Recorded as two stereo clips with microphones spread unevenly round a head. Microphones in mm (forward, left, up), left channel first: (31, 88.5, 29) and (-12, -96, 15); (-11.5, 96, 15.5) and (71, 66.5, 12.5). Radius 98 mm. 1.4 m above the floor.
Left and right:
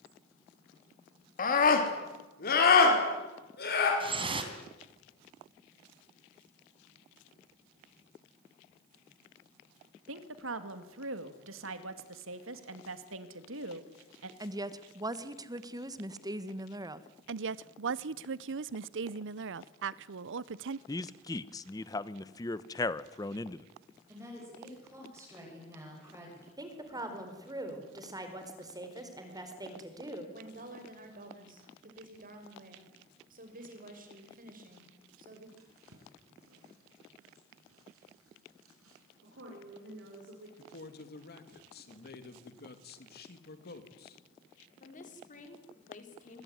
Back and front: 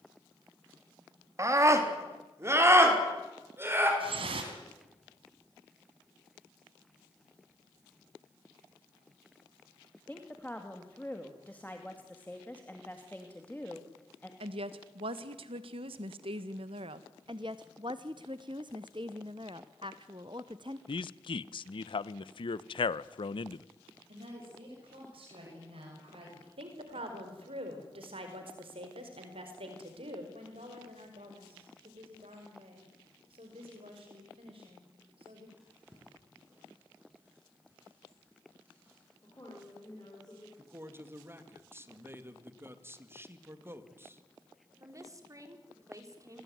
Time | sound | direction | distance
1.4 | a scream | 30° left | 3.5 m
4.0 | dripping | 40° right | 3.5 m
10.1 | a woman speaking | 120° right | 2 m
14.4 | a woman speaking | 35° right | 1.4 m
17.3 | a woman speaking | 85° right | 0.6 m
20.9 | a man speaking | 145° left | 0.9 m
24.1 | a woman speaking | 25° right | 7 m
26.6 | a woman speaking | 35° right | 4.5 m
30.3 | a woman speaking | 60° right | 6 m
35.6 | a drawer | 100° right | 7 m
39.2 | a woman speaking | 130° right | 6 m
40.6 | a man speaking | 40° left | 3 m
44.8 | a woman speaking | 30° left | 4.5 m